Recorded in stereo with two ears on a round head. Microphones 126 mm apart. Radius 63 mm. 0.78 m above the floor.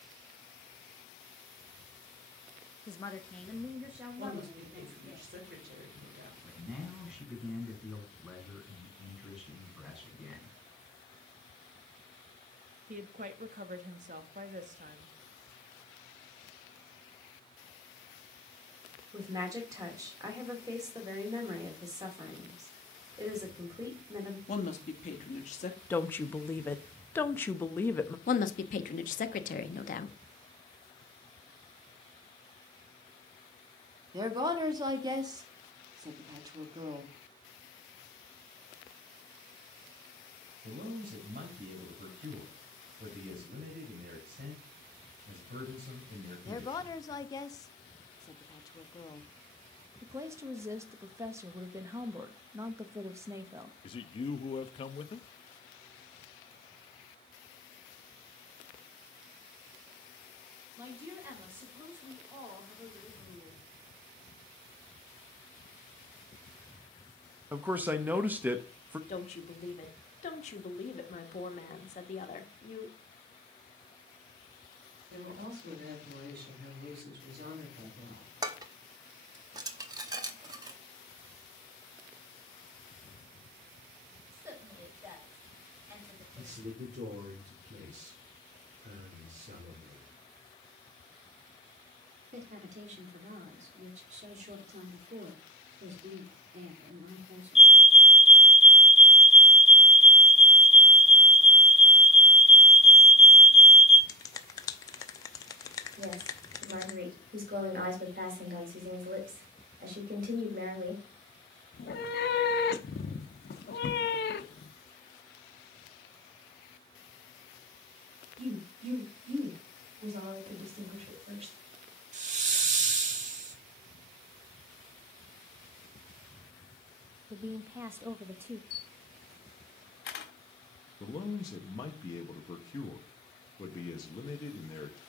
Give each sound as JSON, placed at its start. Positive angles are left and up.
{"t": 2.9, "sound": "a woman speaking", "side_deg": 30, "distance_m": 0.7}
{"t": 4.2, "sound": "a woman speaking", "side_deg": -75, "distance_m": 3.0}
{"t": 6.4, "sound": "a man speaking", "side_deg": -5, "distance_m": 5.0}
{"t": 12.9, "sound": "a woman speaking", "side_deg": -55, "distance_m": 0.8}
{"t": 19.1, "sound": "a woman speaking", "side_deg": -25, "distance_m": 2.0}
{"t": 24.5, "sound": "a woman speaking", "side_deg": 55, "distance_m": 1.6}
{"t": 25.9, "sound": "a woman speaking", "side_deg": 15, "distance_m": 0.6}
{"t": 28.3, "sound": "a woman speaking", "side_deg": 60, "distance_m": 0.8}
{"t": 34.1, "sound": "a woman speaking", "side_deg": -30, "distance_m": 1.4}
{"t": 40.6, "sound": "a man speaking", "side_deg": -80, "distance_m": 3.5}
{"t": 46.5, "sound": "a woman speaking", "side_deg": 25, "distance_m": 0.6}
{"t": 50.0, "sound": "a woman speaking", "side_deg": -20, "distance_m": 0.7}
{"t": 53.8, "sound": "a man speaking", "side_deg": 40, "distance_m": 0.5}
{"t": 60.8, "sound": "a woman speaking", "side_deg": -15, "distance_m": 3.5}
{"t": 67.5, "sound": "a man speaking", "side_deg": -15, "distance_m": 0.6}
{"t": 69.1, "sound": "a woman speaking", "side_deg": 50, "distance_m": 1.5}
{"t": 75.1, "sound": "a woman speaking", "side_deg": -70, "distance_m": 5.0}
{"t": 78.4, "sound": "dishes clattering", "side_deg": -25, "distance_m": 0.8}
{"t": 84.3, "sound": "a woman speaking", "side_deg": -15, "distance_m": 4.0}
{"t": 86.4, "sound": "a man speaking", "side_deg": -60, "distance_m": 2.5}
{"t": 92.3, "sound": "a woman speaking", "side_deg": -50, "distance_m": 2.0}
{"t": 97.5, "sound": "a fire alarm", "side_deg": -5, "distance_m": 1.3}
{"t": 104.1, "sound": "a finger snap", "side_deg": 25, "distance_m": 0.7}
{"t": 106.0, "sound": "a woman speaking", "side_deg": -70, "distance_m": 3.0}
{"t": 111.7, "sound": "a cat meowing", "side_deg": 75, "distance_m": 0.7}
{"t": 118.4, "sound": "a woman speaking", "side_deg": -45, "distance_m": 3.5}
{"t": 122.1, "sound": "a hiss", "side_deg": -55, "distance_m": 1.0}
{"t": 127.3, "sound": "a woman speaking", "side_deg": -15, "distance_m": 0.8}
{"t": 128.7, "sound": "a camera shutter", "side_deg": 85, "distance_m": 1.2}
{"t": 131.0, "sound": "a man speaking", "side_deg": 30, "distance_m": 1.0}